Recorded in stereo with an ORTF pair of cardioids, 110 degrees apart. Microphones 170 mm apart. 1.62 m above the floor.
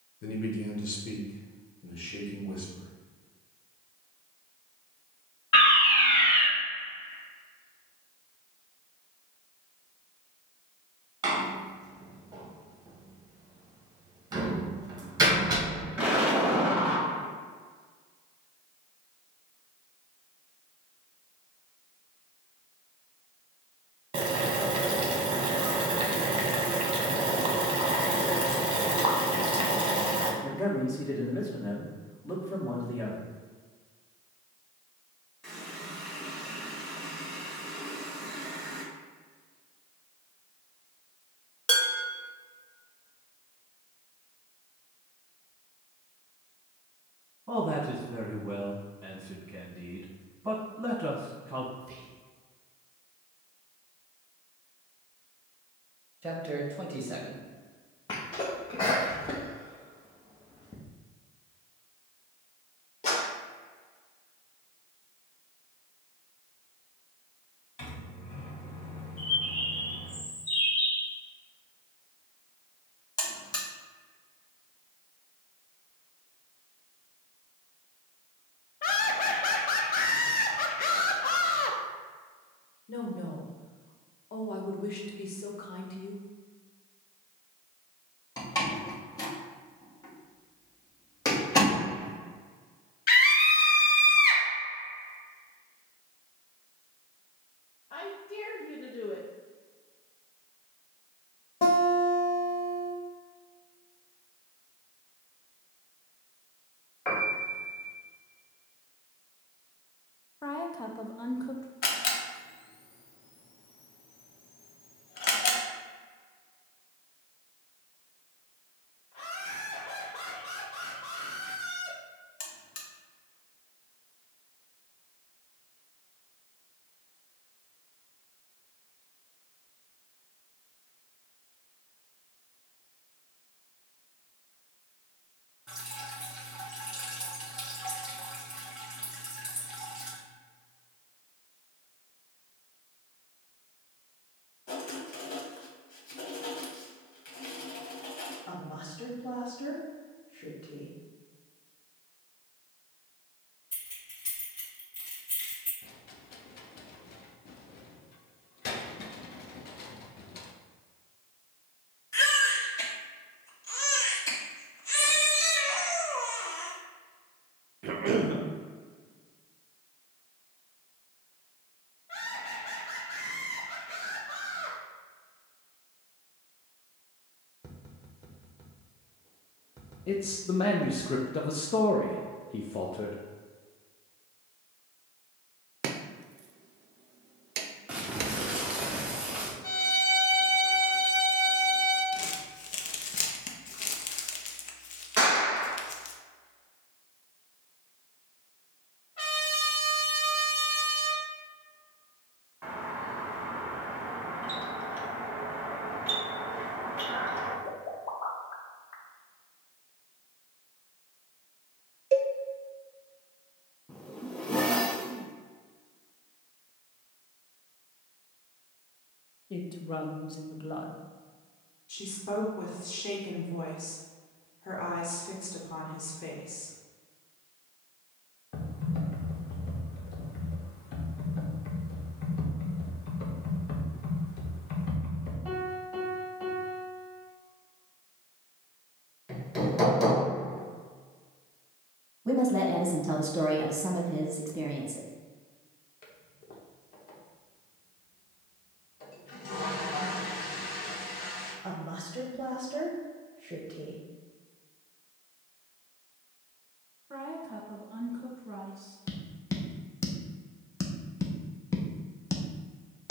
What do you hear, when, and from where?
0.2 s a man speaking: 70° left, 1.1 m; by 2.9 s 25° left, 2 m
5.5 s a fire alarm: 25° left, 1.5 m
11.2 s a door slam: 25° right, 1.2 m
16.0 s an explosion: 10° right, 1.6 m
24.1 s boiling: 30° right, 1.1 m
30.4 s a man speaking: 20° left, 1.6 m
35.4 s a running tap: straight ahead, 2.0 m
41.7 s dishes clattering: 5° left, 1.9 m
47.5 s a man speaking: 15° right, 1.6 m
51.8 s whispering: 45° right, 0.7 m
56.2 s a man speaking: 10° right, 1.5 m
58.1 s a sneeze: 25° left, 0.9 m
63.0 s a clap: 40° left, 1.5 m
67.8 s a microwave: 40° left, 1.9 m
69.2 s a bird: 5° left, 1.8 m
73.2 s a buzzer: 25° left, 1.4 m
78.8 s laughter: 55° left, 0.8 m
82.9 s a woman speaking: 65° left, 1.1 m
88.4 s a door slam: 20° left, 1.2 m
93.1 s a scream: 60° left, 1.0 m
97.9 s a woman speaking: 40° left, 0.7 m
101.6 s a guitar: 35° left, 1.8 m
107.0 s a piano: 10° left, 1.7 m
110.4 s a woman speaking: 20° left, 0.7 m
111.8 s a camera shutter: 60° left, 0.9 m
119.1 s laughter: 40° left, 1.6 m
122.4 s a buzzer: 55° left, 1.0 m
135.7 s dripping: 5° right, 1.3 m
144.7 s writing: 55° left, 1.5 m
148.5 s a woman speaking: 35° left, 1.5 m
153.7 s keys jangling: 25° left, 1.9 m
155.8 s a rattle: 65° left, 0.7 m
162.1 s a baby crying: 20° left, 1.8 m
167.8 s a cough: 65° right, 0.7 m
172.1 s laughter: 35° left, 1.1 m
177.6 s tapping: 20° right, 1.0 m
180.1 s a man speaking: 35° left, 0.5 m
185.8 s chopping: 70° right, 0.6 m
187.9 s crumpling: 5° right, 0.9 m
189.6 s a violin: 15° left, 1.1 m
192.1 s crumpling: 45° left, 0.6 m
195.2 s a clap: 15° right, 1.9 m
199.2 s a trumpet: 30° left, 1.7 m
202.6 s a doorbell: 10° right, 1.2 m
207.7 s a pop: 55° left, 0.9 m
212.1 s a cowbell: 40° right, 0.8 m
213.9 s a zipper: 5° left, 0.5 m
219.5 s a woman speaking: 30° left, 0.8 m
221.9 s a woman speaking: 50° left, 1.2 m
228.5 s typing on a keyboard: 65° left, 1.0 m
235.4 s a piano: 5° right, 1.6 m
239.3 s hammering: straight ahead, 1.7 m
242.2 s a woman speaking: 15° right, 1.5 m
246.0 s a toilet flushing: 55° left, 1.1 m
251.6 s a woman speaking: 25° right, 1.1 m
257.1 s a woman speaking: 20° right, 1.7 m
259.1 s tapping: 15° left, 0.7 m